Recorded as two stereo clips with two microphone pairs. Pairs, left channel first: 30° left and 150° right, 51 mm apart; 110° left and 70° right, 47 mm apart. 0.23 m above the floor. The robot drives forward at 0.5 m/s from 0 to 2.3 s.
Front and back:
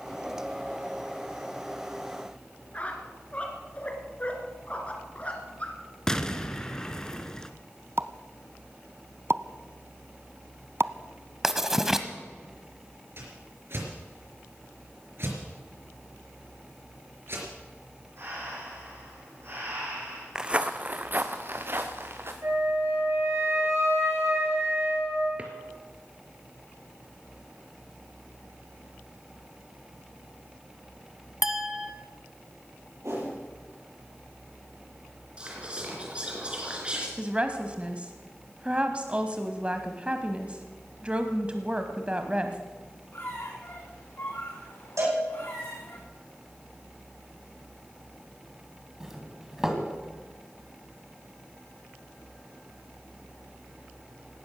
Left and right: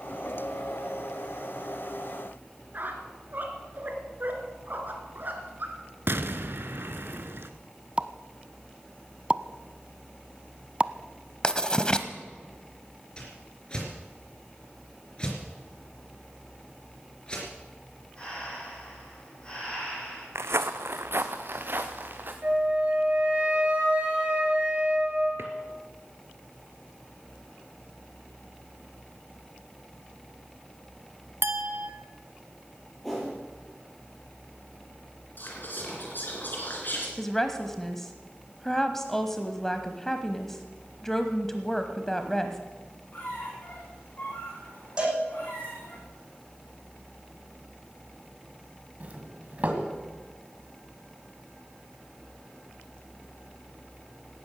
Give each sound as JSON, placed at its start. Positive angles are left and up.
{"t": 2.7, "sound": "a squeak", "azimuth_deg": -30, "distance_m": 2.0}
{"t": 6.1, "sound": "an explosion", "azimuth_deg": -45, "distance_m": 0.9}
{"t": 8.0, "sound": "a pop", "azimuth_deg": -130, "distance_m": 0.5}
{"t": 11.4, "sound": "writing", "azimuth_deg": 135, "distance_m": 0.9}
{"t": 13.2, "sound": "a whoosh", "azimuth_deg": 175, "distance_m": 3.5}
{"t": 18.2, "sound": "breathing", "azimuth_deg": 180, "distance_m": 9.5}
{"t": 20.4, "sound": "footsteps", "azimuth_deg": -70, "distance_m": 0.8}
{"t": 22.4, "sound": "a flute", "azimuth_deg": -120, "distance_m": 5.0}
{"t": 25.4, "sound": "a drawer", "azimuth_deg": -90, "distance_m": 2.0}
{"t": 31.4, "sound": "a clink", "azimuth_deg": -65, "distance_m": 0.9}
{"t": 33.0, "sound": "a whoosh", "azimuth_deg": -165, "distance_m": 6.5}
{"t": 35.4, "sound": "whispering", "azimuth_deg": 145, "distance_m": 3.0}
{"t": 37.2, "sound": "a woman speaking", "azimuth_deg": 180, "distance_m": 1.0}
{"t": 43.1, "sound": "a squeak", "azimuth_deg": 70, "distance_m": 8.5}
{"t": 45.0, "sound": "a cowbell", "azimuth_deg": -135, "distance_m": 10.0}
{"t": 49.0, "sound": "a doorbell", "azimuth_deg": -75, "distance_m": 2.5}